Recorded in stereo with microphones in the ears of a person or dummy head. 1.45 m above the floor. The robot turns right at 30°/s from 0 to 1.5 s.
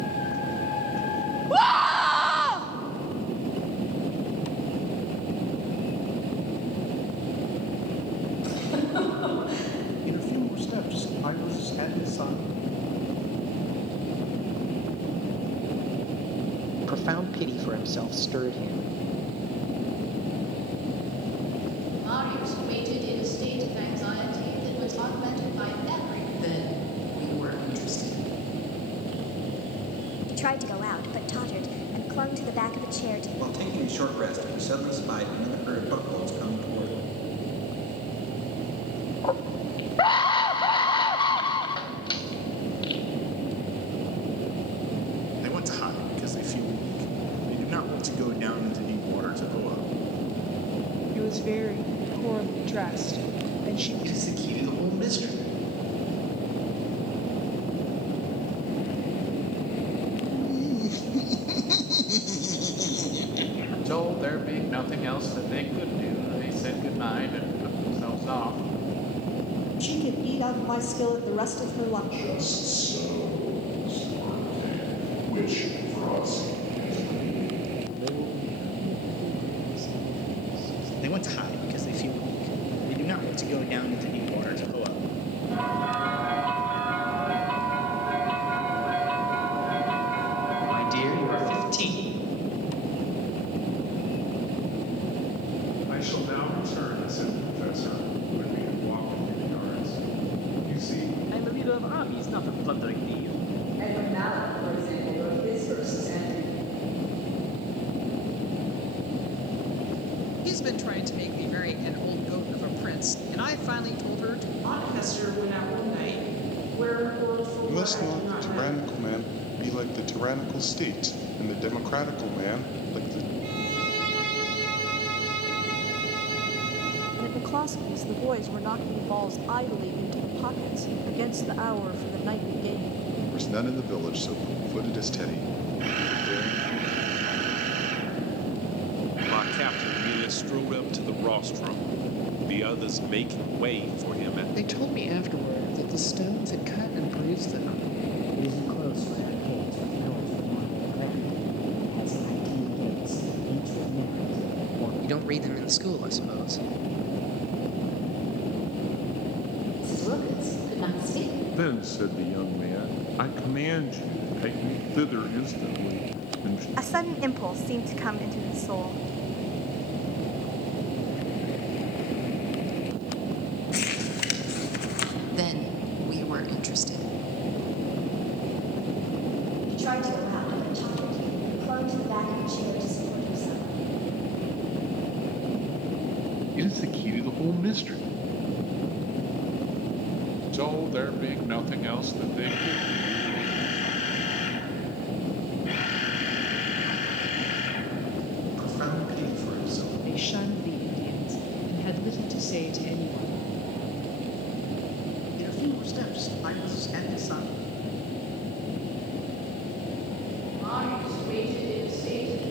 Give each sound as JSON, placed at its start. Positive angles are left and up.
{"t": 1.5, "sound": "a scream", "side_deg": -5, "distance_m": 0.7}
{"t": 8.4, "sound": "a giggle", "side_deg": 25, "distance_m": 6.0}
{"t": 10.1, "sound": "a man speaking", "side_deg": 35, "distance_m": 1.5}
{"t": 16.9, "sound": "a man speaking", "side_deg": -20, "distance_m": 0.8}
{"t": 22.0, "sound": "a woman speaking", "side_deg": -85, "distance_m": 7.5}
{"t": 26.3, "sound": "a woman speaking", "side_deg": 75, "distance_m": 5.5}
{"t": 30.3, "sound": "a woman speaking", "side_deg": 45, "distance_m": 1.0}
{"t": 33.4, "sound": "a man speaking", "side_deg": -75, "distance_m": 2.0}
{"t": 39.2, "sound": "a scream", "side_deg": 25, "distance_m": 1.0}
{"t": 45.4, "sound": "a man speaking", "side_deg": -80, "distance_m": 1.9}
{"t": 51.1, "sound": "a woman speaking", "side_deg": 0, "distance_m": 1.5}
{"t": 54.0, "sound": "a man speaking", "side_deg": -85, "distance_m": 4.5}
{"t": 60.2, "sound": "laughter", "side_deg": 20, "distance_m": 0.7}
{"t": 63.9, "sound": "a man speaking", "side_deg": 5, "distance_m": 2.5}
{"t": 69.8, "sound": "a woman speaking", "side_deg": 30, "distance_m": 2.0}
{"t": 72.1, "sound": "a man speaking", "side_deg": 30, "distance_m": 9.0}
{"t": 77.9, "sound": "a man speaking", "side_deg": -55, "distance_m": 1.1}
{"t": 81.0, "sound": "a man speaking", "side_deg": 45, "distance_m": 1.1}
{"t": 85.5, "sound": "a bell", "side_deg": -10, "distance_m": 1.8}
{"t": 90.7, "sound": "a man speaking", "side_deg": 45, "distance_m": 4.0}
{"t": 95.9, "sound": "a man speaking", "side_deg": 65, "distance_m": 2.5}
{"t": 101.3, "sound": "a man speaking", "side_deg": 65, "distance_m": 0.7}
{"t": 103.8, "sound": "a woman speaking", "side_deg": -20, "distance_m": 6.0}
{"t": 110.5, "sound": "a woman speaking", "side_deg": 80, "distance_m": 1.1}
{"t": 114.6, "sound": "a woman speaking", "side_deg": -75, "distance_m": 5.0}
{"t": 117.6, "sound": "a man speaking", "side_deg": 25, "distance_m": 1.3}
{"t": 123.4, "sound": "a violin", "side_deg": -75, "distance_m": 8.0}
{"t": 127.2, "sound": "a woman speaking", "side_deg": -35, "distance_m": 0.7}
{"t": 133.3, "sound": "a man speaking", "side_deg": 5, "distance_m": 0.8}
{"t": 135.8, "sound": "a camera shutter", "side_deg": -45, "distance_m": 1.6}
{"t": 139.3, "sound": "a man speaking", "side_deg": -70, "distance_m": 0.8}
{"t": 144.6, "sound": "a woman speaking", "side_deg": 50, "distance_m": 1.5}
{"t": 148.4, "sound": "a man speaking", "side_deg": 20, "distance_m": 0.8}
{"t": 155.0, "sound": "a man speaking", "side_deg": -55, "distance_m": 0.8}
{"t": 159.8, "sound": "a woman speaking", "side_deg": 25, "distance_m": 4.0}
{"t": 161.6, "sound": "a man speaking", "side_deg": 60, "distance_m": 0.6}
{"t": 166.8, "sound": "a woman speaking", "side_deg": -15, "distance_m": 0.5}
{"t": 173.7, "sound": "crumpling", "side_deg": 55, "distance_m": 1.3}
{"t": 175.3, "sound": "a woman speaking", "side_deg": -85, "distance_m": 1.4}
{"t": 179.7, "sound": "a woman speaking", "side_deg": -35, "distance_m": 6.0}
{"t": 186.6, "sound": "a man speaking", "side_deg": -10, "distance_m": 1.2}
{"t": 190.5, "sound": "a man speaking", "side_deg": -15, "distance_m": 1.1}
{"t": 192.4, "sound": "a camera shutter", "side_deg": 45, "distance_m": 1.9}
{"t": 198.6, "sound": "a man speaking", "side_deg": -85, "distance_m": 6.0}
{"t": 200.1, "sound": "a woman speaking", "side_deg": 40, "distance_m": 0.9}
{"t": 205.4, "sound": "a man speaking", "side_deg": 80, "distance_m": 2.0}
{"t": 210.6, "sound": "a woman speaking", "side_deg": 0, "distance_m": 7.0}